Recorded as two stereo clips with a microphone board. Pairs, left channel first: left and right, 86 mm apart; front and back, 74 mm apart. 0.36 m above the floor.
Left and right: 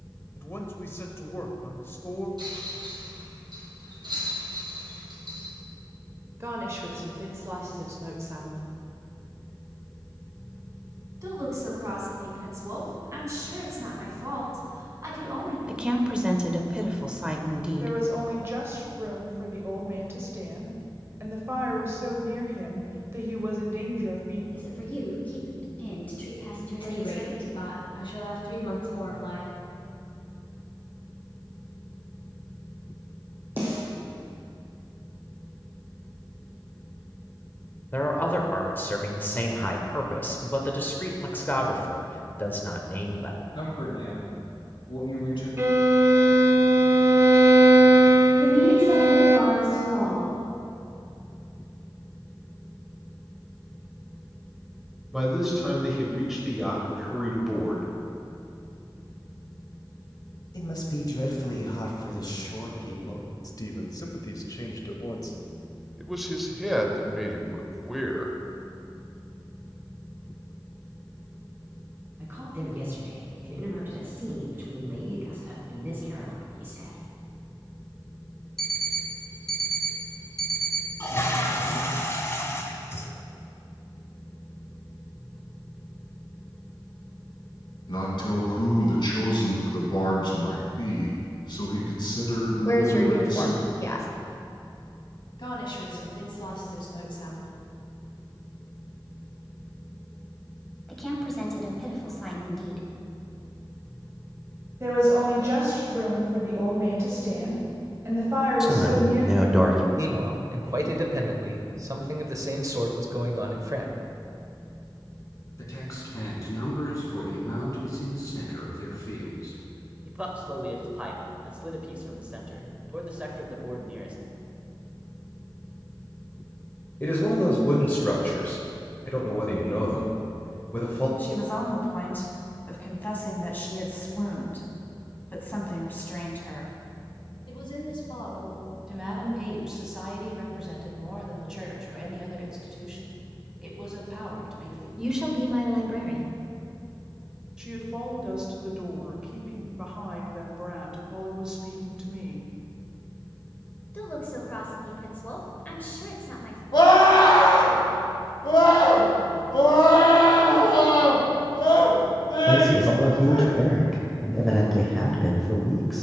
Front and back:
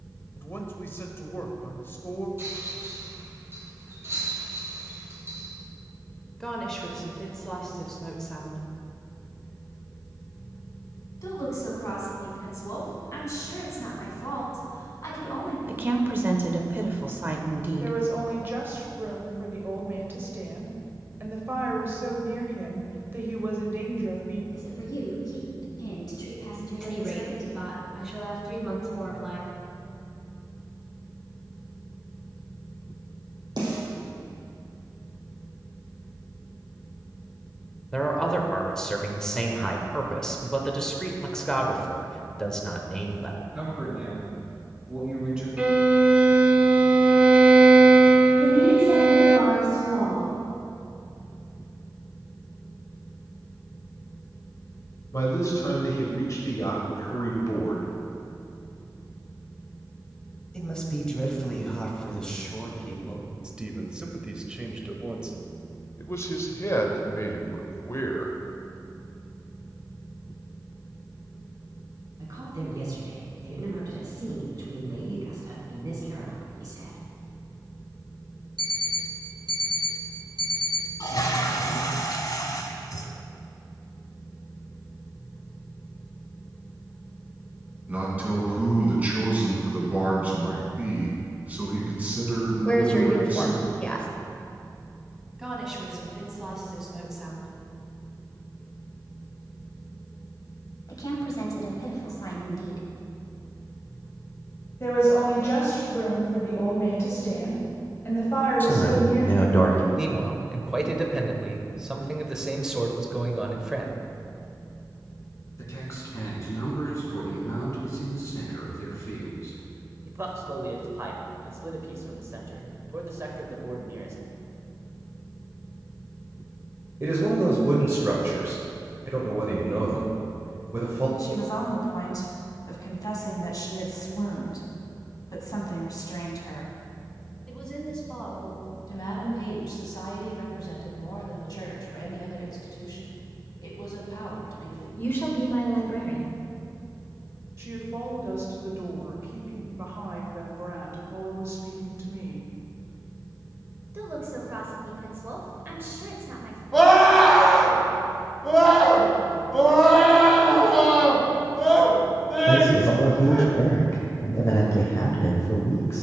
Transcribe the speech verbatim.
And once we set to work on the score... Garnish with some thin slices of smoked salmon. Don't look so cross at me, Prince Wolf. I'm sure it's not my fault. I could only... The camp presented a pitiful sight indeed. There was only just room for the old man to stand, and the fire was so near him that he was in danger of being... Except for you, who keep in to treat passengers as a second spot. I shall have three months more of life. There are other arts serving the same high purpose, but the discreet lexicographer does not name them. Comfort them. Will you return? The meetings have been advised long. By this time they had reached the yacht and hurried aboard. It must be dreadfully hot for the shore people. Stephen's sympathies changed at once. It was his head that made him look queer. I caught them yesterday. They interrupted a scene between Lady Augusta and Miss Caroline, he said. Not tell who the chosen for the barbs might be, so he considered... Where's your uniform? He asked. Garnish with some thin slices of smoked salmon. The camp presented a pitiful sight indeed. There was only just room for the old man to stand, and the fire was so near now him. Dark. Meanwhile, and quite independently, something of the same sort was going on in France. The text had numbers for the mountains in the center of their fields. He puffed slowly at his pipe and slid a piece from the center toward the sector of the board nearest. It is one of those wooden structures, I don't know whether you know them, with a full... She was on the point of confessing that she had swooned, but something restrained her. It was in this bottle. To Madame Page, society represented more than the church or any other institution. It was a power to be feared. You shall be my librarian. She had followed us to the door, keeping behind Rembrandt while he was speaking to me. Don't look so cross at me, Prince Wolf. I'm sure it's not my fault. This was all a huge prank, and evidently had been for weeks.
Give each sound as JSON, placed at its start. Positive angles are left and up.
{"t": 0.4, "sound": "a man speaking", "azimuth_deg": 40, "distance_m": 1.1}
{"t": 2.4, "sound": "a rattle", "azimuth_deg": -125, "distance_m": 2.0}
{"t": 6.4, "sound": "a woman speaking", "azimuth_deg": -75, "distance_m": 1.0}
{"t": 11.2, "sound": "a woman speaking", "azimuth_deg": -40, "distance_m": 2.5}
{"t": 15.7, "sound": "a woman speaking", "azimuth_deg": -155, "distance_m": 0.9}
{"t": 17.8, "sound": "a woman speaking", "azimuth_deg": -135, "distance_m": 1.5}
{"t": 24.5, "sound": "a woman speaking", "azimuth_deg": 20, "distance_m": 3.5}
{"t": 26.8, "sound": "a woman speaking", "azimuth_deg": 95, "distance_m": 3.0}
{"t": 33.6, "sound": "a snare drum", "azimuth_deg": -155, "distance_m": 3.5}
{"t": 37.9, "sound": "a man speaking", "azimuth_deg": 70, "distance_m": 0.9}
{"t": 43.5, "sound": "a man speaking", "azimuth_deg": 100, "distance_m": 3.5}
{"t": 45.6, "sound": "a violin", "azimuth_deg": -115, "distance_m": 0.5}
{"t": 48.4, "sound": "a woman speaking", "azimuth_deg": -165, "distance_m": 2.0}
{"t": 55.1, "sound": "a man speaking", "azimuth_deg": -5, "distance_m": 1.2}
{"t": 60.5, "sound": "a man speaking", "azimuth_deg": 75, "distance_m": 1.8}
{"t": 63.4, "sound": "a man speaking", "azimuth_deg": 105, "distance_m": 1.2}
{"t": 66.0, "sound": "a man speaking", "azimuth_deg": 0, "distance_m": 1.0}
{"t": 72.2, "sound": "a woman speaking", "azimuth_deg": -150, "distance_m": 3.0}
{"t": 78.6, "sound": "an alarm clock", "azimuth_deg": 175, "distance_m": 1.3}
{"t": 81.0, "sound": "a toilet flushing", "azimuth_deg": 35, "distance_m": 0.9}
{"t": 87.9, "sound": "a man speaking", "azimuth_deg": 110, "distance_m": 3.0}
{"t": 92.7, "sound": "a woman speaking", "azimuth_deg": 65, "distance_m": 1.3}
{"t": 95.4, "sound": "a woman speaking", "azimuth_deg": 100, "distance_m": 2.5}
{"t": 100.9, "sound": "a woman speaking", "azimuth_deg": 5, "distance_m": 2.0}
{"t": 104.8, "sound": "a woman speaking", "azimuth_deg": -40, "distance_m": 2.0}
{"t": 108.6, "sound": "a man speaking", "azimuth_deg": -10, "distance_m": 0.9}
{"t": 110.0, "sound": "a man speaking", "azimuth_deg": -100, "distance_m": 1.0}
{"t": 115.6, "sound": "a man speaking", "azimuth_deg": 45, "distance_m": 3.0}
{"t": 120.0, "sound": "a man speaking", "azimuth_deg": -155, "distance_m": 1.2}
{"t": 127.0, "sound": "a man speaking", "azimuth_deg": 150, "distance_m": 1.3}
{"t": 131.2, "sound": "a woman speaking", "azimuth_deg": 25, "distance_m": 2.0}
{"t": 137.5, "sound": "a woman speaking", "azimuth_deg": 80, "distance_m": 2.5}
{"t": 138.9, "sound": "a woman speaking", "azimuth_deg": -5, "distance_m": 2.5}
{"t": 145.0, "sound": "a woman speaking", "azimuth_deg": -15, "distance_m": 1.5}
{"t": 147.6, "sound": "a woman speaking", "azimuth_deg": -165, "distance_m": 1.7}
{"t": 153.9, "sound": "a woman speaking", "azimuth_deg": 145, "distance_m": 1.3}
{"t": 156.7, "sound": "a scream", "azimuth_deg": 90, "distance_m": 1.9}
{"t": 162.5, "sound": "a man speaking", "azimuth_deg": 5, "distance_m": 1.1}